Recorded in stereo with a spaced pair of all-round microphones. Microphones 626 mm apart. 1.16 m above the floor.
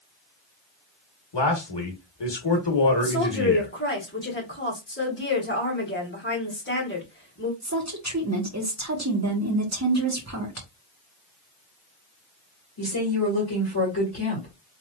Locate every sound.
1.3 s a man speaking: 45° left (ahead or behind), 0.9 m
3.0 s a woman speaking: 20° left (ahead or behind), 1.3 m
7.6 s a woman speaking: 25° right (ahead or behind), 0.9 m
12.8 s a woman speaking: 35° left (ahead or behind), 1.9 m